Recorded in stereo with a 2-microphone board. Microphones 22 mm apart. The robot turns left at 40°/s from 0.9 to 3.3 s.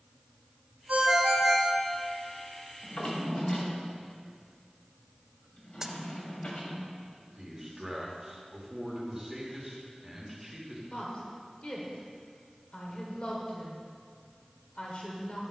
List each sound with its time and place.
0.9 s a ringtone: 90° right, 1.8 m; by 1.8 s 125° right, 1.8 m
2.8 s a drawer: 75° left (ahead or behind), 1.7 m; by 6.8 s 60° left (ahead or behind), 1.7 m
5.8 s a dropped coin: 20° right (ahead or behind), 0.6 m
7.4 s a man speaking: 10° right (ahead or behind), 1.7 m
10.9 s a woman speaking: 55° left (ahead or behind), 1.3 m